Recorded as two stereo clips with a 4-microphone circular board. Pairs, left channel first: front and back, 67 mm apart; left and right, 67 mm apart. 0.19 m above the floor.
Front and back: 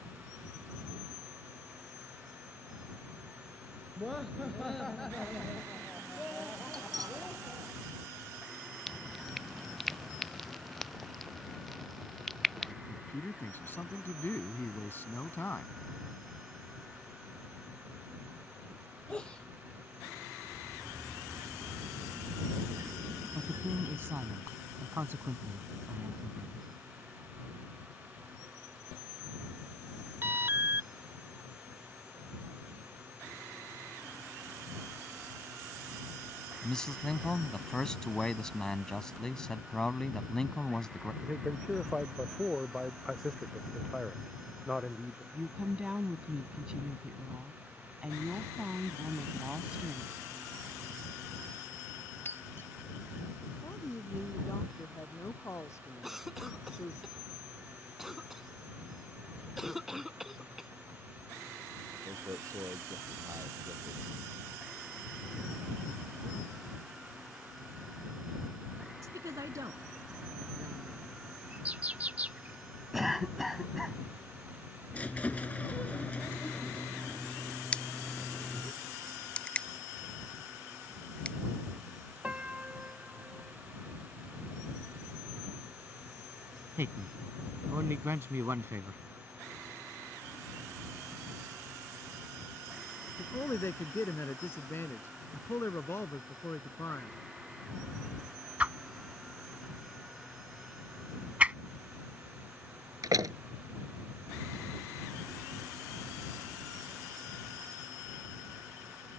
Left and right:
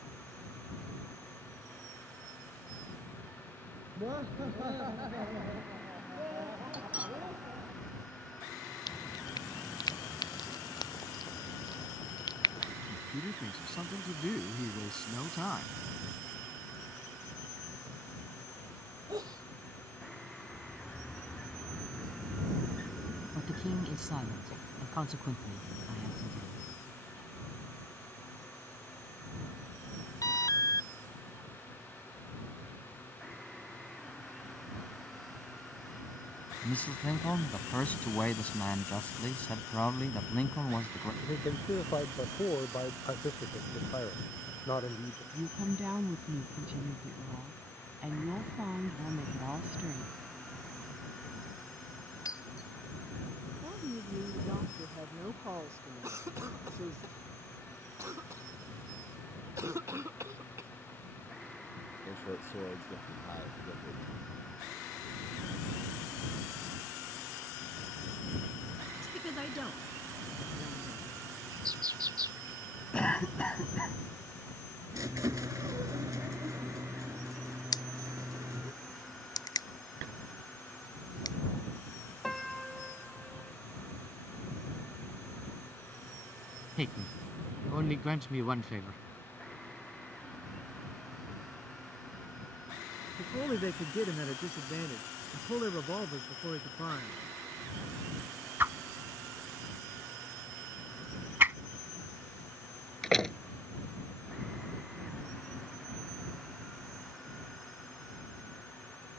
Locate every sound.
4.0 s laughter: 90° right; by 7.7 s 70° right
6.7 s cutlery clinking: 160° right
8.9 s dripping: 90° left
12.9 s a man speaking: 20° left
19.1 s a sneeze: 75° right
20.5 s a sliding door: 155° left
23.3 s a woman speaking: 165° right
30.2 s an alarm: 125° left
36.6 s a man speaking: 65° left
41.2 s a man speaking: 95° left
45.3 s a woman speaking: 125° right
52.2 s breaking glass: 55° left
53.6 s a woman speaking: 45° right
56.0 s a cough: 95° right
62.0 s a man speaking: 140° left
69.0 s a woman speaking: 175° left
71.5 s a bird: 110° right
72.9 s a cough: 100° left
74.9 s a squeak: 65° right
77.7 s a crack: 75° left
82.2 s a piano: 170° left
86.8 s a man speaking: 175° right
93.2 s a man speaking: 40° left
98.6 s a whoosh: 125° right
103.0 s a door slam: 170° left